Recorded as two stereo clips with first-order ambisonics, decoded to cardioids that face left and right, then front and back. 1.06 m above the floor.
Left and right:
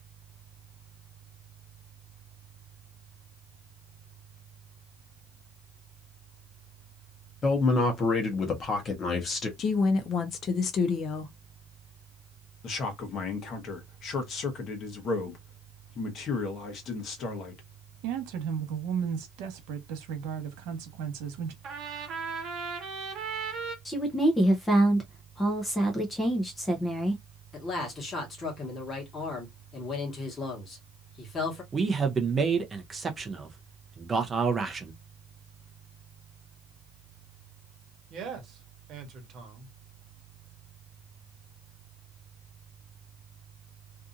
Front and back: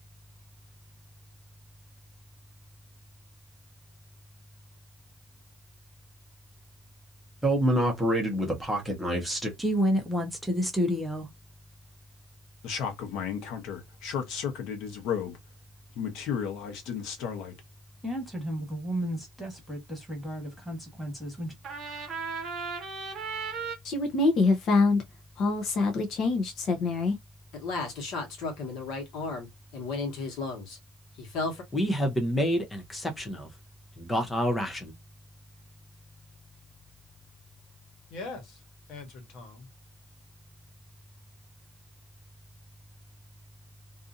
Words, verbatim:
Feldman operated with a pocket knife stick. He went at once to the studio. The shock of my encounter short-circuited his robe. He materialized in the starlight. He answered him with a woman's desperate disregard of consequences when she... She would maybe have found all sadly changed, said Mary. At last, a shot struck him in the right arm and went into his lungs. He fell for... We have been made an exception of and got our ration. Yes, answered Tom.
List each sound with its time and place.
7.4 s a man speaking: 90° left, 0.8 m
9.6 s a woman speaking: 90° left, 0.6 m
12.6 s a man speaking: 35° left, 1.0 m
18.0 s a woman speaking: 85° right, 1.1 m
21.6 s a trumpet: 130° right, 0.9 m
23.9 s a woman speaking: 15° left, 0.6 m
27.5 s a man speaking: 25° left, 1.3 m
31.7 s a man speaking: 55° right, 0.5 m
38.1 s a man speaking: 40° right, 1.0 m